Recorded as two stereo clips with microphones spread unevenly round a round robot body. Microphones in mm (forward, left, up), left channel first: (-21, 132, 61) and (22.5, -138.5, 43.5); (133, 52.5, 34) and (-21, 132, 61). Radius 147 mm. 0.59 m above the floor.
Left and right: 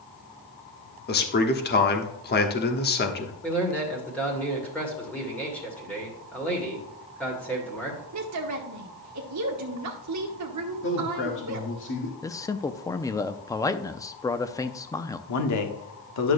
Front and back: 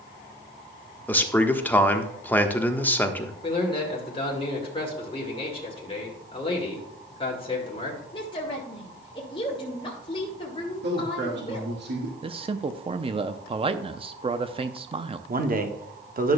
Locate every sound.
1.1 s a man speaking: 45° left, 1.2 m
3.4 s a man speaking: 10° left, 1.8 m
8.1 s a woman speaking: 85° right, 1.2 m
10.8 s a man speaking: 140° left, 1.6 m
12.2 s a man speaking: 170° left, 0.5 m
15.3 s a man speaking: 115° left, 1.2 m